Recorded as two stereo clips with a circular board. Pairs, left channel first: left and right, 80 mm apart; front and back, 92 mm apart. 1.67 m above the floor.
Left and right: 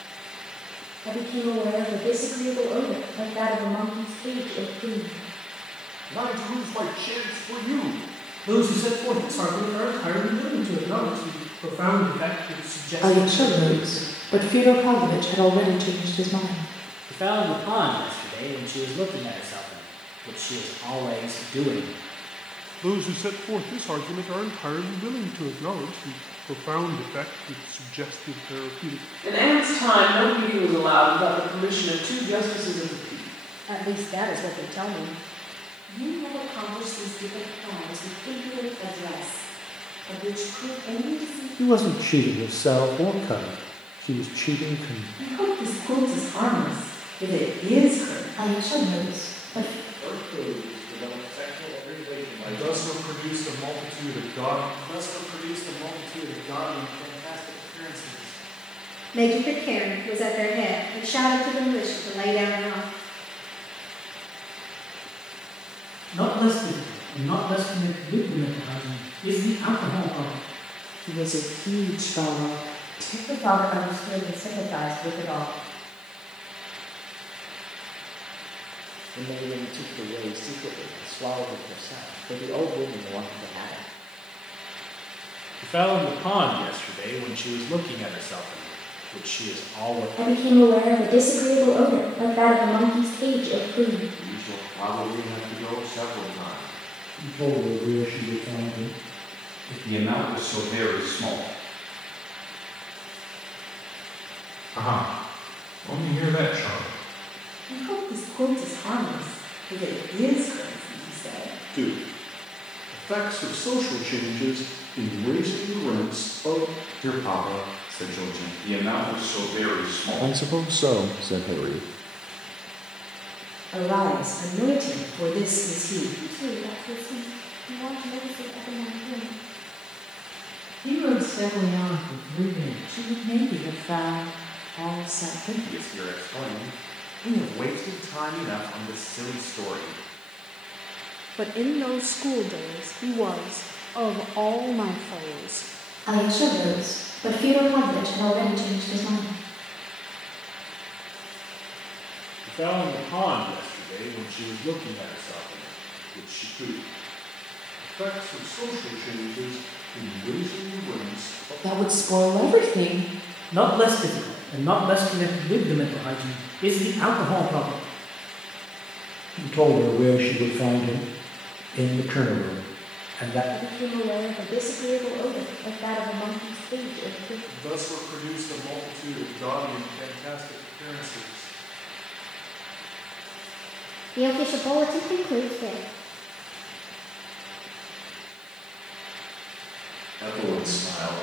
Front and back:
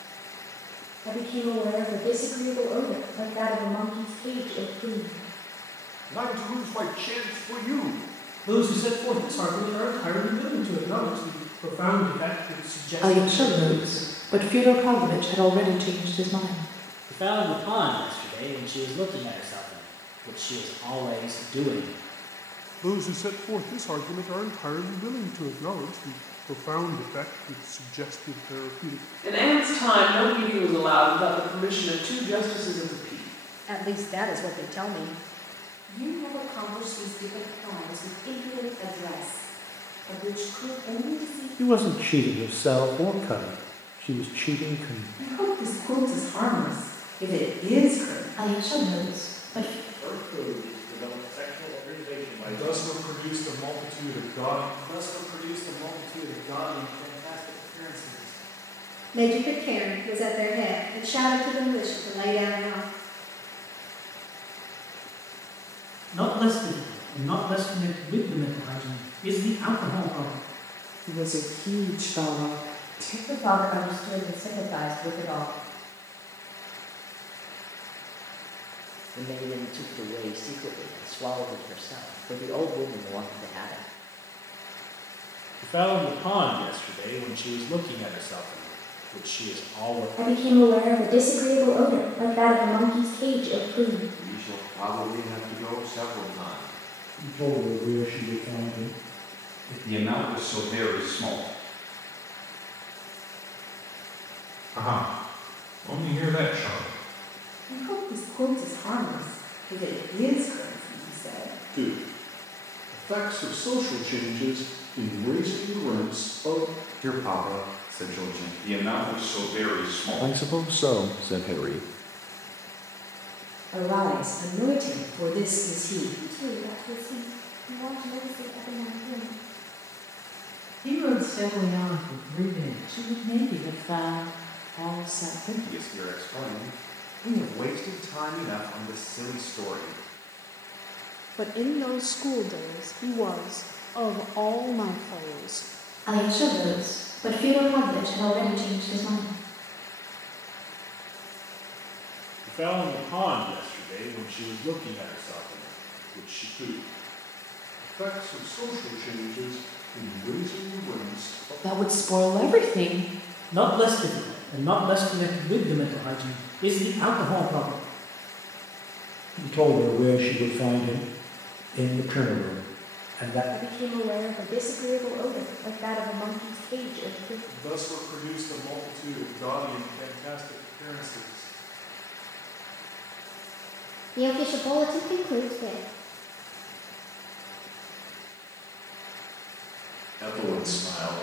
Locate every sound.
1.1 s a woman speaking: 35° right, 1.5 m
6.1 s a man speaking: 75° right, 1.0 m
8.5 s a man speaking: 40° right, 2.5 m
13.0 s a woman speaking: 110° left, 1.4 m
17.1 s a man speaking: 145° right, 0.9 m
22.8 s a man speaking: 25° right, 0.5 m
29.2 s a woman speaking: 75° right, 4 m
33.7 s a woman speaking: 100° right, 1.1 m
35.9 s a woman speaking: 65° right, 3 m
41.6 s a man speaking: 65° left, 0.8 m
45.2 s a woman speaking: 85° right, 3 m
48.4 s a woman speaking: 105° right, 3 m
49.9 s a man speaking: 75° right, 3 m
52.4 s a man speaking: 25° right, 2.0 m
54.7 s a man speaking: straight behind, 2.5 m
59.1 s a woman speaking: 165° left, 2 m
66.1 s a man speaking: 85° left, 2.5 m
71.1 s a woman speaking: 115° left, 1.0 m
73.3 s a woman speaking: 35° left, 2.0 m
79.2 s a man speaking: 105° right, 1.2 m
85.6 s a man speaking: 15° left, 1.1 m
90.2 s a woman speaking: 130° right, 1.1 m
94.2 s a man speaking: 95° left, 1.8 m
97.2 s a man speaking: 5° right, 2 m
99.8 s a man speaking: 120° right, 2.5 m
104.8 s a man speaking: 125° left, 2.5 m
107.7 s a woman speaking: 35° right, 2.5 m
111.7 s a man speaking: 170° left, 2.5 m
117.0 s a man speaking: 115° left, 1.5 m
118.6 s a man speaking: 75° right, 3.5 m
120.2 s a man speaking: 70° right, 0.6 m
123.7 s a woman speaking: 160° right, 2 m
126.2 s a woman speaking: 160° right, 2 m
130.8 s a woman speaking: 110° right, 2.5 m
132.9 s a woman speaking: 30° left, 1.4 m
135.4 s a man speaking: 25° left, 1.4 m
141.4 s a woman speaking: 30° right, 0.6 m
146.1 s a woman speaking: 65° right, 3 m
152.5 s a man speaking: 100° left, 1.8 m
156.6 s a man speaking: 45° right, 2 m
161.6 s a woman speaking: 75° right, 1.1 m
163.5 s a man speaking: 155° right, 1.3 m
169.4 s a man speaking: 20° left, 1.6 m
173.5 s a woman speaking: 105° left, 1.1 m
177.5 s a man speaking: 35° right, 2 m
184.2 s a woman speaking: 20° left, 0.8 m
190.2 s a man speaking: 85° right, 2.5 m